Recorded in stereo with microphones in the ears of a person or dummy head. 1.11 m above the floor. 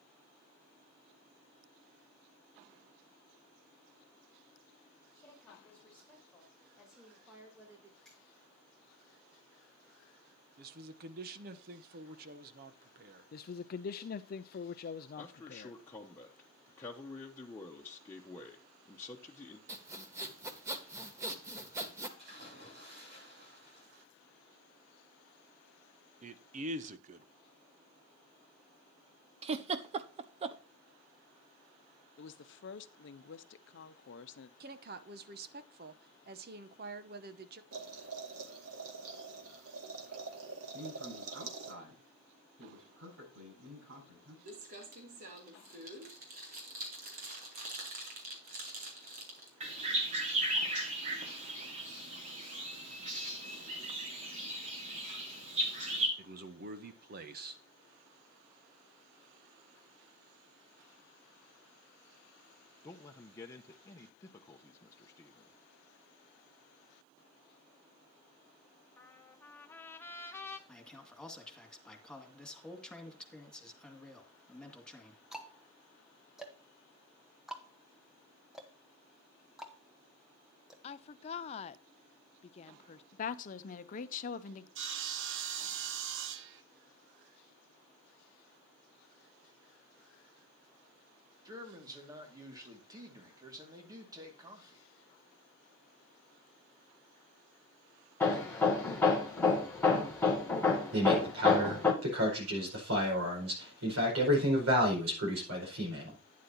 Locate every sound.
5.2 s a woman speaking: 15° left (ahead or behind), 5 m; by 8.0 s 15° right (ahead or behind), 3 m
8.1 s a finger snap: centre (ahead or behind), 4 m
10.6 s a man speaking: 40° right (ahead or behind), 0.8 m
13.3 s a man speaking: 50° left (ahead or behind), 0.5 m
15.2 s a man speaking: 15° left (ahead or behind), 1.1 m
19.7 s sawing: 20° right (ahead or behind), 1.5 m
22.2 s a splash: 65° right (ahead or behind), 6.5 m
26.2 s a man speaking: 30° right (ahead or behind), 0.6 m
29.4 s a giggle: 40° right (ahead or behind), 0.6 m
32.2 s a woman speaking: 65° left (ahead or behind), 0.8 m
34.6 s a woman speaking: 40° right (ahead or behind), 0.8 m
37.7 s boiling: 80° right, 2 m
40.7 s a man speaking: 70° right (ahead or behind), 7.5 m
44.5 s crumpling: 50° right (ahead or behind), 2.5 m
49.6 s a bird: 40° right (ahead or behind), 1.8 m
56.2 s a man speaking: 45° right (ahead or behind), 0.8 m
62.8 s a man speaking: 25° left (ahead or behind), 0.8 m
69.0 s a trumpet: 15° left (ahead or behind), 0.8 m
70.7 s a man speaking: 10° left (ahead or behind), 2 m
75.3 s ticking: centre (ahead or behind), 1.1 m
80.8 s a woman speaking: 35° left (ahead or behind), 0.5 m
83.1 s a woman speaking: 45° left (ahead or behind), 0.8 m
84.8 s sawing: 65° right (ahead or behind), 0.9 m
91.5 s a man speaking: 20° right (ahead or behind), 2 m
98.2 s hammering: 10° left (ahead or behind), 1.3 m
100.9 s a man speaking: 80° right, 5 m